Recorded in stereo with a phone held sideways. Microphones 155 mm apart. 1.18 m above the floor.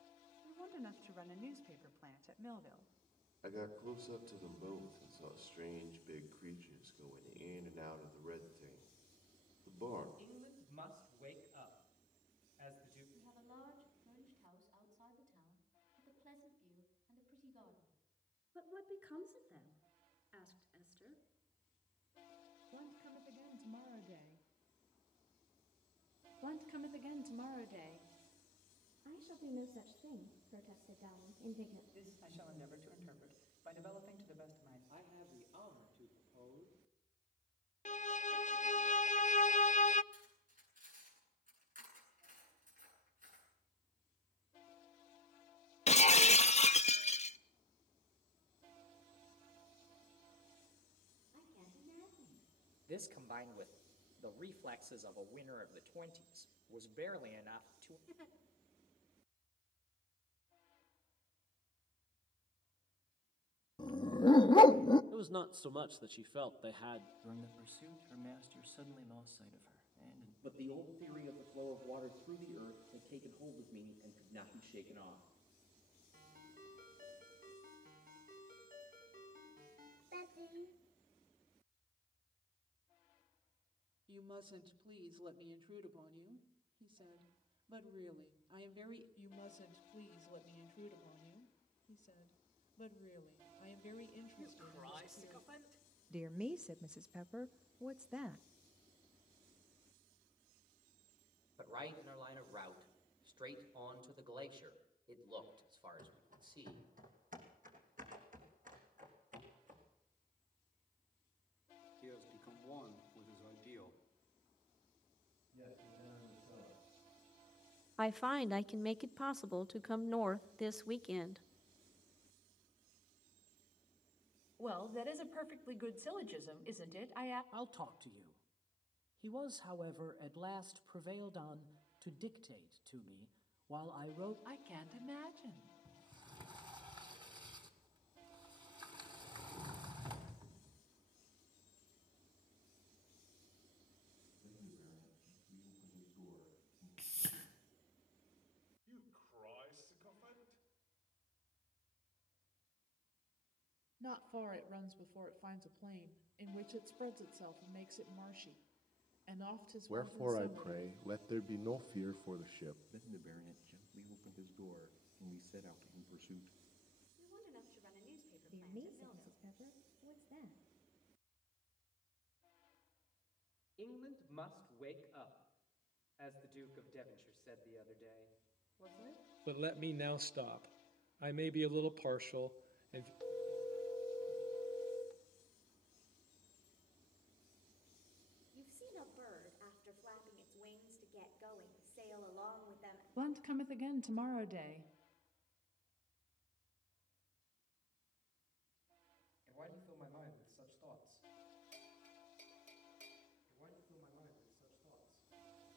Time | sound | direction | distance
0.4 | a woman speaking | 15° right (ahead or behind) | 1.9 m
3.4 | a man speaking | 70° right (ahead or behind) | 2.5 m
10.2 | a man speaking | 55° right (ahead or behind) | 5.5 m
13.1 | a woman speaking | 55° right (ahead or behind) | 7 m
18.6 | a woman speaking | 15° right (ahead or behind) | 3 m
22.7 | a woman speaking | 70° right (ahead or behind) | 1.1 m
26.4 | a woman speaking | 70° right (ahead or behind) | 2 m
29.1 | a woman speaking | 70° right (ahead or behind) | 2 m
31.9 | a man speaking | 50° right (ahead or behind) | 4 m
34.9 | a man speaking | 50° right (ahead or behind) | 3 m
37.9 | a violin | 50° left (ahead or behind) | 0.6 m
40.1 | cutlery clinking | 60° right (ahead or behind) | 9 m
45.9 | breaking glass | 45° left (ahead or behind) | 0.5 m
51.3 | a woman speaking | 65° right (ahead or behind) | 4 m
52.9 | a man speaking | 85° right | 1.5 m
58.1 | a giggle | 5° left (ahead or behind) | 2.5 m
63.8 | a dog barking | 30° left (ahead or behind) | 0.6 m
65.1 | a man speaking | 30° right (ahead or behind) | 1.0 m
67.2 | a man speaking | 10° right (ahead or behind) | 1.8 m
70.4 | a man speaking | 70° right (ahead or behind) | 2.5 m
76.1 | a ringtone | 70° right (ahead or behind) | 4 m
80.1 | a child speaking | 85° right | 1.6 m
84.1 | a woman speaking | 30° right (ahead or behind) | 2.0 m
89.2 | a woman speaking | 50° left (ahead or behind) | 1.7 m
94.4 | a man speaking | 5° right (ahead or behind) | 3 m
96.1 | a woman speaking | 5° right (ahead or behind) | 0.5 m
101.6 | a man speaking | 30° right (ahead or behind) | 4 m
106.0 | running footsteps | 60° right (ahead or behind) | 2.5 m
112.0 | a man speaking | 15° left (ahead or behind) | 2.5 m
115.5 | a man speaking | 70° right (ahead or behind) | 9 m
118.0 | a woman speaking | centre (ahead or behind) | 0.6 m
124.6 | a woman speaking | 15° right (ahead or behind) | 1.7 m
127.5 | a man speaking | 30° right (ahead or behind) | 1.0 m
134.4 | a woman speaking | 10° right (ahead or behind) | 2 m
135.8 | a sliding door | 30° right (ahead or behind) | 2.5 m
144.4 | a man speaking | 50° right (ahead or behind) | 7.5 m
147.0 | a whoosh | 45° right (ahead or behind) | 3.5 m
148.9 | a man speaking | 55° right (ahead or behind) | 4 m
154.0 | a woman speaking | 70° right (ahead or behind) | 1.3 m
159.9 | a man speaking | 30° right (ahead or behind) | 0.9 m
162.9 | a man speaking | 80° right | 1.2 m
167.2 | a woman speaking | 65° right (ahead or behind) | 4.5 m
168.5 | a woman speaking | 65° right (ahead or behind) | 1.5 m
173.8 | a man speaking | 5° left (ahead or behind) | 2.5 m
179.5 | a man speaking | 75° right (ahead or behind) | 0.8 m
183.2 | a phone ringing | 5° left (ahead or behind) | 3 m
188.5 | a woman speaking | 90° right | 3 m
193.2 | a woman speaking | 60° right (ahead or behind) | 1.3 m
199.5 | a man speaking | 60° right (ahead or behind) | 6 m
201.7 | a bell | 55° right (ahead or behind) | 4.5 m
203.5 | a man speaking | 60° right (ahead or behind) | 10 m